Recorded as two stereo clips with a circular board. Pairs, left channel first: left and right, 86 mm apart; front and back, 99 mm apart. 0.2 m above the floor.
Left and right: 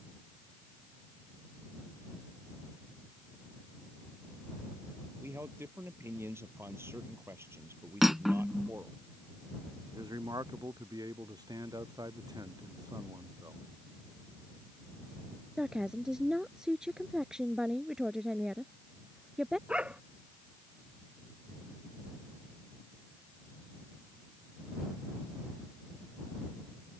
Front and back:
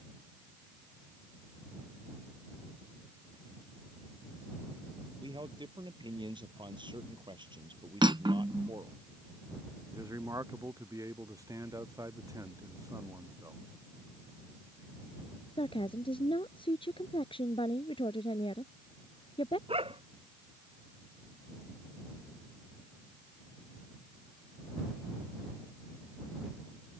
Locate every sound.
5.2 s a man speaking: 150° right
8.0 s cutlery clinking: straight behind
9.9 s a man speaking: 130° right
15.6 s a woman speaking: 10° right
19.7 s a dog barking: 165° right